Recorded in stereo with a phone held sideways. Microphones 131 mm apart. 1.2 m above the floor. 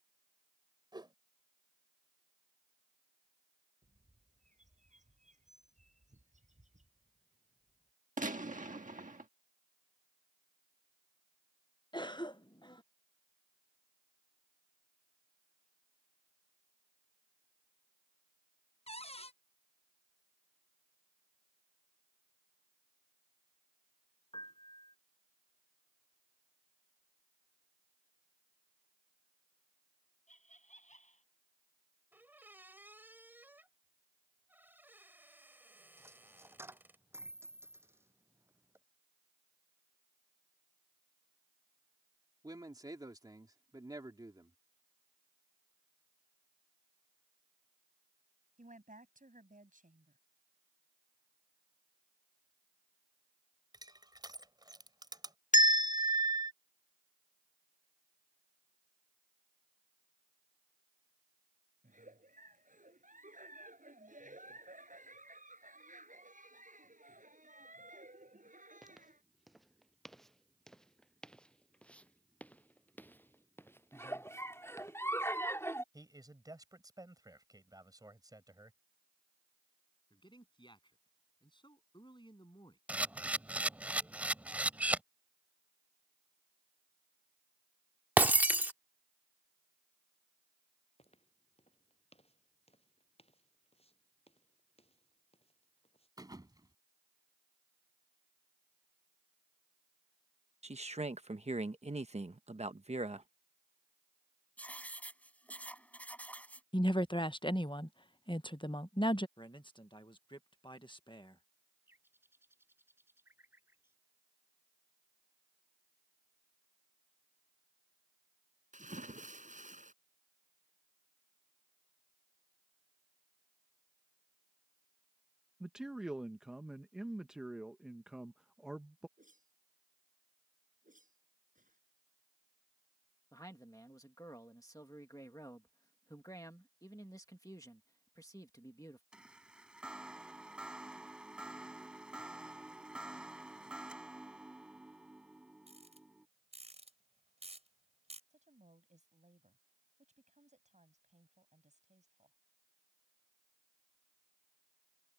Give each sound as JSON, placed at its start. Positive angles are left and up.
{"t": 0.9, "sound": "a whoosh", "side_deg": -35}
{"t": 3.8, "sound": "a bird", "side_deg": -65}
{"t": 8.2, "sound": "a gunshot", "side_deg": -80}
{"t": 11.9, "sound": "a cough", "side_deg": 35}
{"t": 18.9, "sound": "a cupboard door", "side_deg": 50}
{"t": 24.3, "sound": "a piano", "side_deg": 45}
{"t": 30.3, "sound": "laughter", "side_deg": 65}
{"t": 32.1, "sound": "a squeak", "side_deg": -15}
{"t": 36.0, "sound": "a dropped coin", "side_deg": -20}
{"t": 42.4, "sound": "a man speaking", "side_deg": -30}
{"t": 48.6, "sound": "a woman speaking", "side_deg": -85}
{"t": 53.7, "sound": "crushing", "side_deg": -30}
{"t": 55.5, "sound": "a bell", "side_deg": 70}
{"t": 61.8, "sound": "a giggle", "side_deg": -80}
{"t": 68.8, "sound": "footsteps", "side_deg": 0}
{"t": 73.9, "sound": "a giggle", "side_deg": 20}
{"t": 75.9, "sound": "a man speaking", "side_deg": -30}
{"t": 80.1, "sound": "a man speaking", "side_deg": 35}
{"t": 82.9, "sound": "a camera shutter", "side_deg": -10}
{"t": 88.2, "sound": "breaking glass", "side_deg": -15}
{"t": 91.0, "sound": "footsteps", "side_deg": 50}
{"t": 96.2, "sound": "a thud", "side_deg": -30}
{"t": 100.6, "sound": "a man speaking", "side_deg": -55}
{"t": 104.6, "sound": "writing", "side_deg": 10}
{"t": 106.7, "sound": "a woman speaking", "side_deg": 40}
{"t": 109.4, "sound": "a man speaking", "side_deg": 35}
{"t": 111.9, "sound": "a bird", "side_deg": -15}
{"t": 118.7, "sound": "a splash", "side_deg": -75}
{"t": 125.6, "sound": "a man speaking", "side_deg": -5}
{"t": 129.2, "sound": "a whoosh", "side_deg": -85}
{"t": 133.3, "sound": "a man speaking", "side_deg": 25}
{"t": 139.1, "sound": "a chime", "side_deg": -5}
{"t": 145.7, "sound": "a rattle", "side_deg": -55}
{"t": 148.3, "sound": "a woman speaking", "side_deg": -60}